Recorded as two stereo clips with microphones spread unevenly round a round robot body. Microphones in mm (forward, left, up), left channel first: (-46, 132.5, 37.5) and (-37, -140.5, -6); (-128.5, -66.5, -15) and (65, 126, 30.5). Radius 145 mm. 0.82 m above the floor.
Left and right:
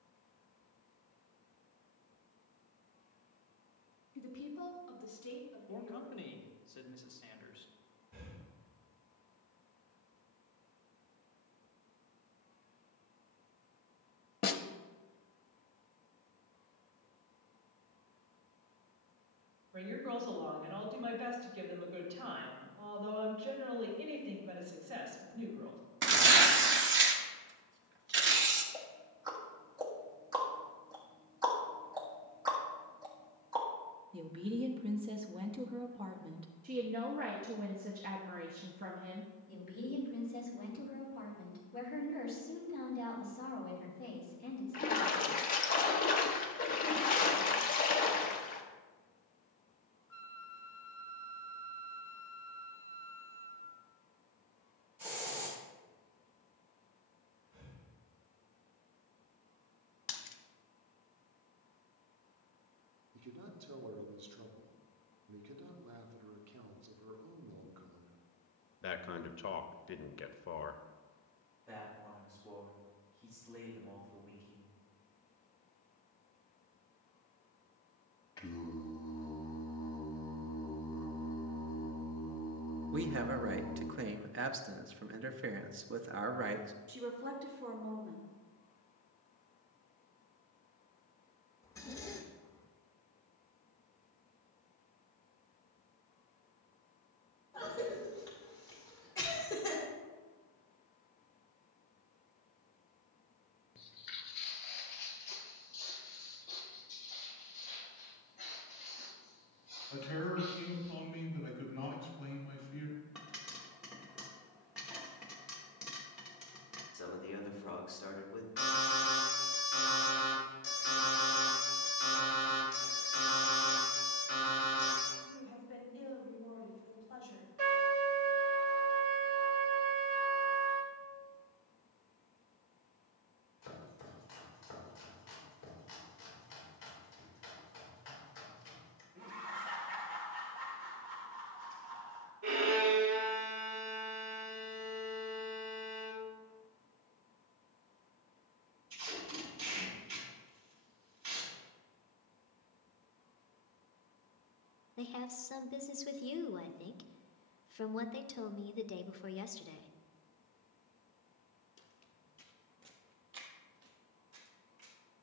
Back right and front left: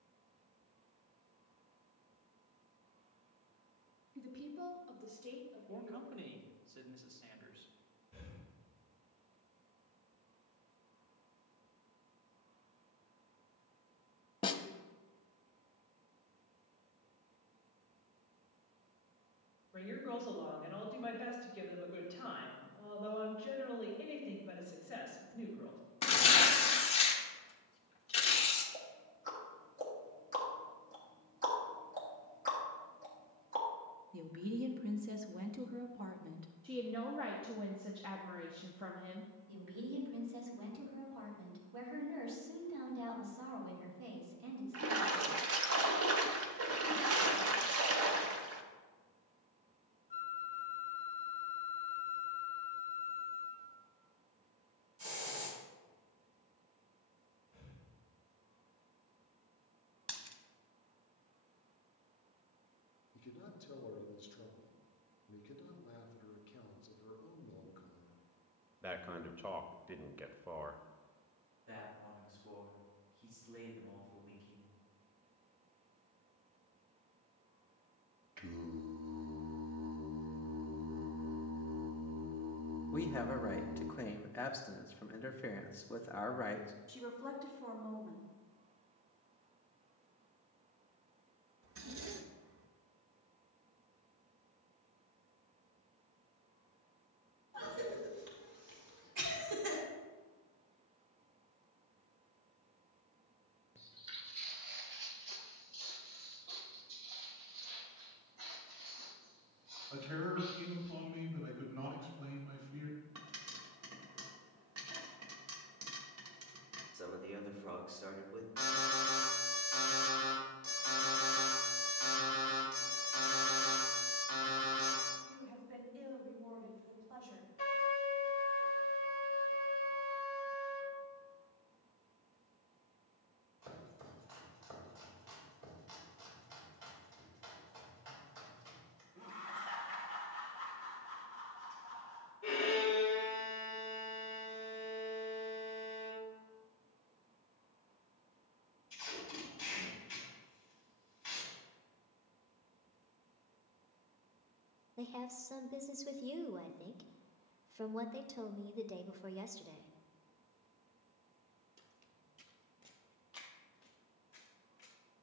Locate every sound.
4.2 s a woman speaking: 105° left, 1.5 m; by 6.3 s 85° left, 4.5 m
5.7 s a man speaking: 75° left, 1.2 m
8.1 s breathing: 25° right, 1.3 m
14.4 s a snare drum: 150° left, 0.6 m
19.7 s a woman speaking: 50° right, 3 m
26.0 s tearing paper: 85° right, 1.0 m
28.7 s ticking: 20° right, 1.4 m
34.1 s a woman speaking: 20° right, 0.8 m
36.6 s a woman speaking: 30° right, 0.8 m
39.5 s a woman speaking: 30° left, 2.5 m
44.7 s a splash: 35° left, 0.8 m
50.1 s a flute: 115° left, 0.8 m
55.0 s a hiss: 5° right, 2 m
57.5 s breathing: 40° right, 2.5 m
60.1 s a dropped coin: 115° left, 1.1 m
63.1 s a man speaking: 90° right, 1.2 m
68.8 s a man speaking: 135° left, 0.7 m
71.7 s a man speaking: 5° right, 4 m
78.4 s singing: 20° left, 1.1 m
82.9 s a man speaking: 60° right, 0.6 m
86.9 s a woman speaking: 35° right, 1.5 m
91.6 s a zipper: 20° left, 0.6 m
97.5 s a cough: 10° left, 2.5 m
103.8 s footsteps: 105° left, 0.9 m; by 110.9 s 25° left, 4 m
109.9 s a man speaking: 80° left, 4.5 m
113.2 s a pop: straight ahead, 1.1 m
116.9 s a man speaking: 70° left, 2 m
118.6 s an alarm: 35° left, 4 m
125.2 s a woman speaking: 55° left, 4 m
127.6 s a trumpet: 65° right, 2.0 m
133.6 s chopping: 65° left, 3 m
139.2 s laughter: 25° right, 2.5 m
142.4 s a violin: 70° right, 2.5 m
148.9 s tape being pulled: 40° right, 3.5 m
155.0 s a woman speaking: 130° left, 0.6 m
161.8 s footsteps: 70° left, 1.1 m; by 164.9 s 55° right, 2.5 m